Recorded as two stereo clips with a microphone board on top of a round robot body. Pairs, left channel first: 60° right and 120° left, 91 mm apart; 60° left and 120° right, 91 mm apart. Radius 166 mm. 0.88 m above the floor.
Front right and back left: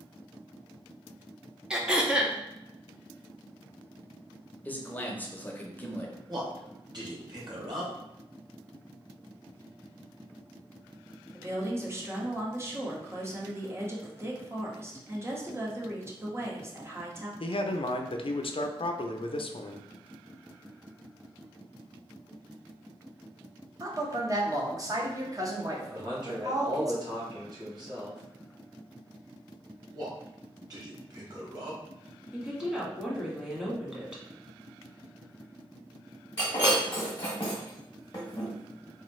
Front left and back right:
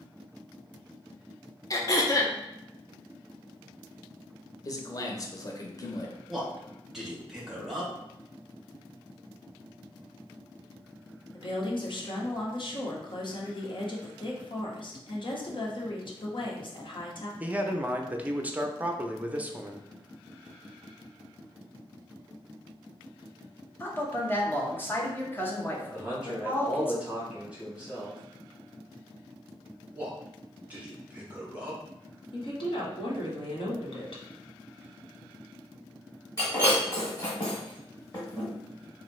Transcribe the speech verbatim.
His glance was like a gimlet. What? Did it pick her up? The buildings are strung along the shore, close under the edge of the thick forest, and just above the reach of the waves at high tide. He had in mind that he would start properly with this woman. Hop up on that log, side of your cousin Whitefoot. The hunter had all the talking to himself. What? Did you pick her up? He picked it up wonderingly and opened it.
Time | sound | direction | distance
1.7 | throat clearing | 45° left | 0.9 m
4.7 | a man speaking | 10° left | 0.8 m
6.3 | a man speaking | 155° left | 1.7 m
11.3 | a woman speaking | 60° left | 1.1 m
17.4 | a man speaking | 45° right | 0.5 m
23.8 | a man speaking | 110° left | 1.1 m
25.9 | a man speaking | 165° left | 1.8 m
29.9 | a man speaking | 170° left | 1.5 m
32.3 | a woman speaking | 40° left | 1.4 m
36.4 | breaking glass | 5° left | 0.9 m